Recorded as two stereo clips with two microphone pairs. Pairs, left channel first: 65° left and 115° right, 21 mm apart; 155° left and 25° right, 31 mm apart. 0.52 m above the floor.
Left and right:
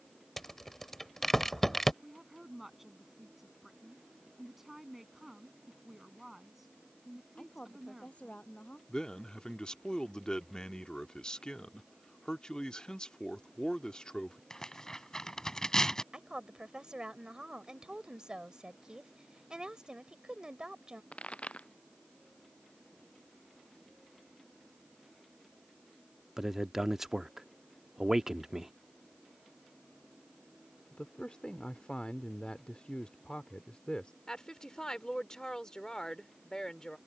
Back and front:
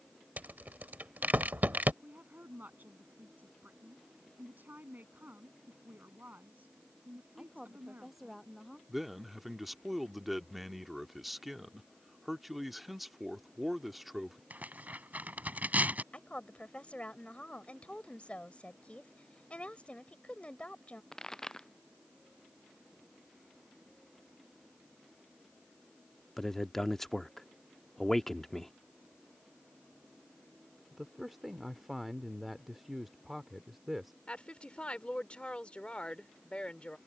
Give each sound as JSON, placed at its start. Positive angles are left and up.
{"t": 0.4, "sound": "a rattle", "azimuth_deg": -15}
{"t": 2.0, "sound": "a woman speaking", "azimuth_deg": -40}
{"t": 7.4, "sound": "a woman speaking", "azimuth_deg": 60}
{"t": 8.9, "sound": "a man speaking", "azimuth_deg": 55}
{"t": 14.5, "sound": "tearing paper", "azimuth_deg": 0}
{"t": 16.1, "sound": "a woman speaking", "azimuth_deg": -165}
{"t": 21.1, "sound": "a pop", "azimuth_deg": 80}
{"t": 26.4, "sound": "a man speaking", "azimuth_deg": -150}
{"t": 30.9, "sound": "a man speaking", "azimuth_deg": 50}
{"t": 34.3, "sound": "a woman speaking", "azimuth_deg": 110}